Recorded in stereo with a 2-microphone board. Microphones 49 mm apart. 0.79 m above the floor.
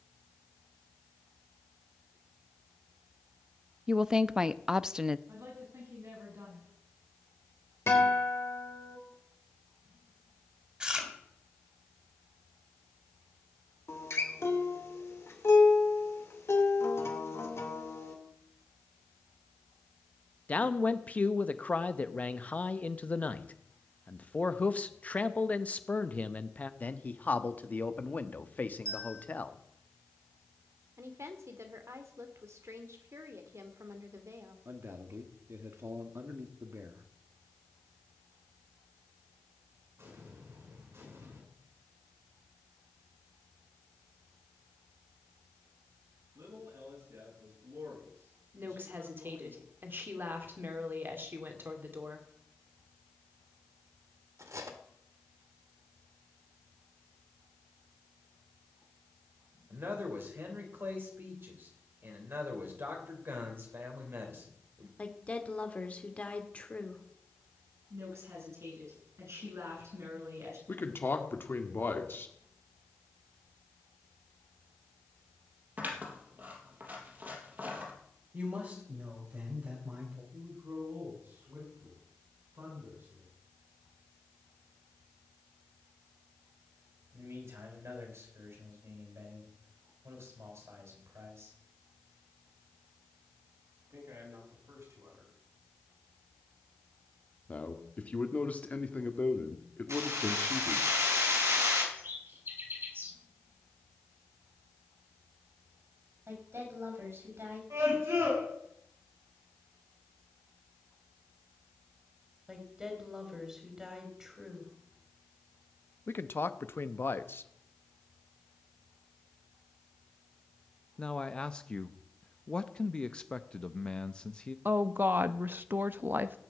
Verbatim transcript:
You will thank my obstinate. I'd like to think he never done it. Down went Pew with a cry that rang high into the night, and four hoofs trampled and spurned him and passed. Then he hobbled to the open window facing the hotel. And he fancied that her eyes looked with strange fury at him from under the veil. Undoubtedly, it had fallen underneath the bear. Little Ella's death was glorious. Noakes hesitated, and she laughed merrily as she went toward the door. Another was Henry Clay speeches, and another was Doctor Gunn's family medicine. Like dead lovers who died true. Noakes hesitated, and she laughed merrily as we can talk between bites. You must know, then, that my boy would grow old swiftly, thunderously. In the meantime, another excursion was being invented, one of small size and price. I think I am not the first to utter. Now, if you had noticed anything about him, it would have been cheating. Like dead lovers who died. Like dead lovers who died true. We can talk between bites. Now I ask you, what can be expected of man since he... Oh God, restore to life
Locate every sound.
3.9 s a woman speaking: 15° right (ahead or behind), 0.5 m
5.3 s a woman speaking: 70° right (ahead or behind), 6 m
7.9 s a guitar: 65° left (ahead or behind), 3.5 m
10.8 s chewing: 20° right (ahead or behind), 2.5 m
13.9 s a guitar: 65° left (ahead or behind), 2.5 m
20.5 s a man speaking: 30° left (ahead or behind), 0.9 m
26.8 s a man speaking: 35° left (ahead or behind), 1.0 m
28.9 s a bell: 85° right, 8 m
31.0 s a woman speaking: 75° right (ahead or behind), 1.9 m
34.6 s a man speaking: 60° right (ahead or behind), 1.5 m
40.0 s an explosion: 70° right (ahead or behind), 8 m
46.4 s a man speaking: 85° right, 9.5 m
48.5 s a woman speaking: 45° right (ahead or behind), 2.5 m
54.4 s cutlery clinking: 85° right, 1.6 m
59.7 s a man speaking: 50° right (ahead or behind), 3 m
65.0 s a woman speaking: 30° left (ahead or behind), 2 m
67.9 s a woman speaking: 70° right (ahead or behind), 10 m
70.7 s a man speaking: 50° left (ahead or behind), 1.7 m
75.8 s scissors: 40° right (ahead or behind), 3.5 m
78.3 s a man speaking: 50° right (ahead or behind), 3.5 m
80.3 s a man speaking: 60° right (ahead or behind), 6 m
87.1 s a man speaking: 65° right (ahead or behind), 6 m
93.9 s a man speaking: 80° right, 6.5 m
97.5 s a man speaking: 30° left (ahead or behind), 1.5 m
99.9 s keys jangling: 75° right (ahead or behind), 5.5 m
101.9 s a bird: 50° right (ahead or behind), 3.5 m
106.3 s a woman speaking: 60° right (ahead or behind), 6 m
107.7 s a scream: 80° right, 6 m
112.5 s a woman speaking: 10° right (ahead or behind), 2.5 m
116.1 s a man speaking: 50° left (ahead or behind), 0.7 m
121.0 s a man speaking: 20° left (ahead or behind), 0.6 m
124.7 s a woman speaking: 45° right (ahead or behind), 0.6 m